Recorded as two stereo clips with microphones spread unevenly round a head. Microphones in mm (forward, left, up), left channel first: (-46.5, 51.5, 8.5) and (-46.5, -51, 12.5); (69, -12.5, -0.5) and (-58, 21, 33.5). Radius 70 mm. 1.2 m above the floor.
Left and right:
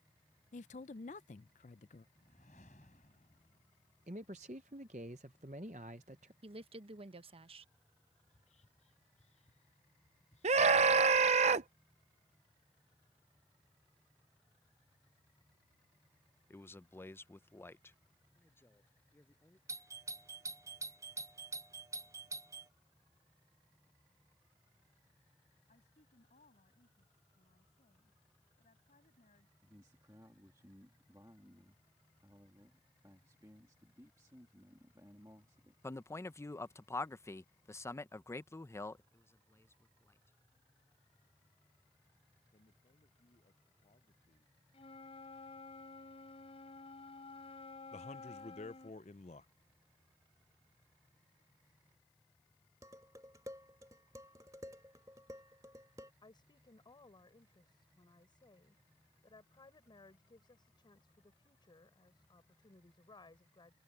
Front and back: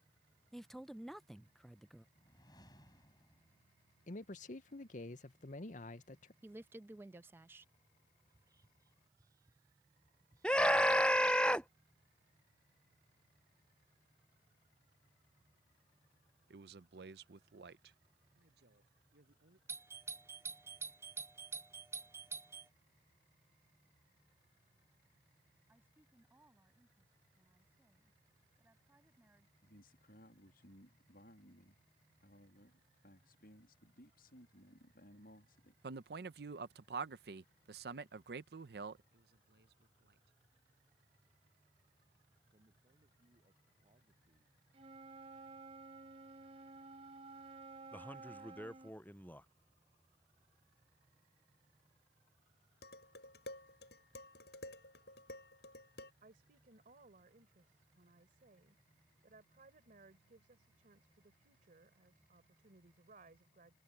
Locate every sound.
0.5 s a man speaking: 75° left
2.1 s a whoosh: 50° left
4.1 s a man speaking: 50° right
6.4 s a woman speaking: 120° right
8.3 s whispering: 100° left
10.4 s a scream: 90° right
16.5 s a man speaking: 160° left
18.4 s a man speaking: 160° left
19.7 s a doorbell: 115° right
25.7 s a woman speaking: 90° left
29.6 s a man speaking: 20° right
35.8 s a man speaking: 155° left
39.1 s a man speaking: 155° left
42.5 s a man speaking: 115° left
44.7 s a flute: 120° left
47.9 s a man speaking: 60° left
52.8 s dishes clattering: 20° right
56.2 s a woman speaking: 135° left